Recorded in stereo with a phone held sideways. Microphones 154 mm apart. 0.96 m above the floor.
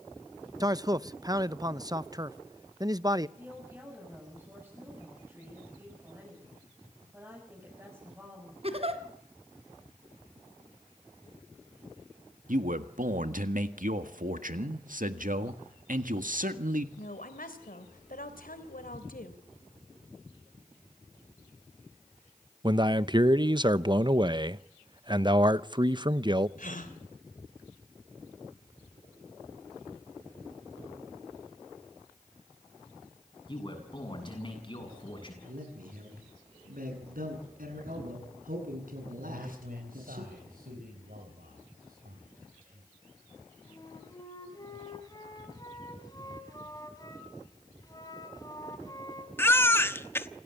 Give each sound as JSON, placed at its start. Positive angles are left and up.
{"t": 0.6, "sound": "a man speaking", "side_deg": -25, "distance_m": 0.7}
{"t": 3.4, "sound": "a woman speaking", "side_deg": -15, "distance_m": 7.5}
{"t": 8.6, "sound": "a giggle", "side_deg": -45, "distance_m": 2.5}
{"t": 12.5, "sound": "a man speaking", "side_deg": -65, "distance_m": 1.7}
{"t": 17.0, "sound": "a woman speaking", "side_deg": 75, "distance_m": 3.5}
{"t": 22.6, "sound": "a man speaking", "side_deg": -30, "distance_m": 0.8}
{"t": 26.6, "sound": "a gasp", "side_deg": 65, "distance_m": 3.5}
{"t": 33.5, "sound": "a man speaking", "side_deg": 30, "distance_m": 8.5}
{"t": 35.4, "sound": "a man speaking", "side_deg": -70, "distance_m": 8.5}
{"t": 39.2, "sound": "a man speaking", "side_deg": -75, "distance_m": 5.5}
{"t": 43.7, "sound": "a flute", "side_deg": 25, "distance_m": 3.5}
{"t": 49.4, "sound": "a baby crying", "side_deg": 15, "distance_m": 1.1}